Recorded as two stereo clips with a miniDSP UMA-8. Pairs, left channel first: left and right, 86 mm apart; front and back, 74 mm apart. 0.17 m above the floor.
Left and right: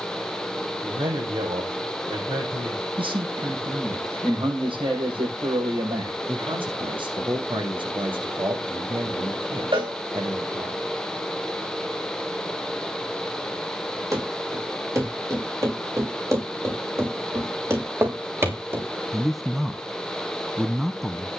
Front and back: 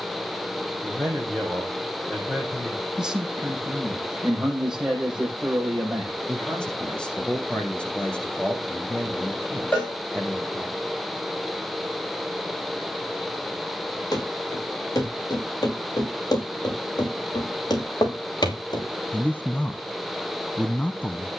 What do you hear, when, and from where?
0.8 s a man speaking: 95° right, 6 m
3.0 s a man speaking: 100° right, 6 m
6.3 s a man speaking: 80° right, 7 m
9.7 s a cowbell: 65° right, 7 m
14.1 s running footsteps: 35° right, 8 m; by 18.9 s 25° right, 5 m
19.1 s a man speaking: 5° right, 1.1 m